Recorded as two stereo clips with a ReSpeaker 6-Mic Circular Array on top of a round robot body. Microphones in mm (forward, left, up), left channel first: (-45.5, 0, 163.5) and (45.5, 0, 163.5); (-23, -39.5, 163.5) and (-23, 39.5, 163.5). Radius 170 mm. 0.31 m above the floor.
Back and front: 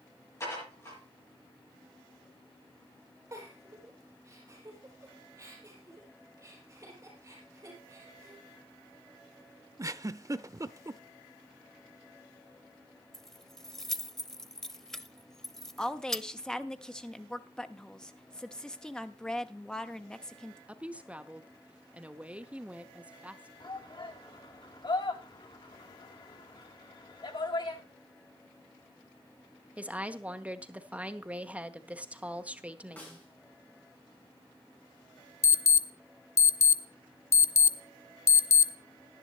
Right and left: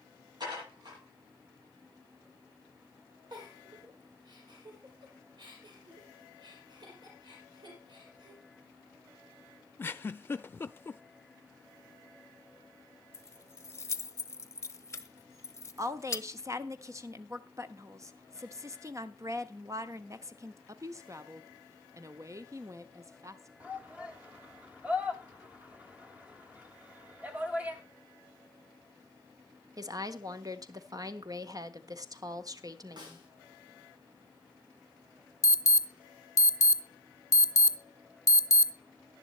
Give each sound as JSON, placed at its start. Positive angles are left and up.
{"t": 0.4, "sound": "dishes clattering", "azimuth_deg": 120, "distance_m": 8.5}
{"t": 3.3, "sound": "a giggle", "azimuth_deg": 60, "distance_m": 5.0}
{"t": 9.8, "sound": "a giggle", "azimuth_deg": -40, "distance_m": 0.7}
{"t": 13.1, "sound": "keys jangling", "azimuth_deg": -100, "distance_m": 0.9}
{"t": 15.8, "sound": "a woman speaking", "azimuth_deg": 105, "distance_m": 1.2}
{"t": 20.7, "sound": "a woman speaking", "azimuth_deg": 70, "distance_m": 1.0}
{"t": 23.6, "sound": "a shout", "azimuth_deg": 160, "distance_m": 3.0}
{"t": 29.8, "sound": "a woman speaking", "azimuth_deg": 70, "distance_m": 1.3}
{"t": 33.0, "sound": "a snare drum", "azimuth_deg": 110, "distance_m": 6.0}
{"t": 35.4, "sound": "an alarm", "azimuth_deg": -130, "distance_m": 1.0}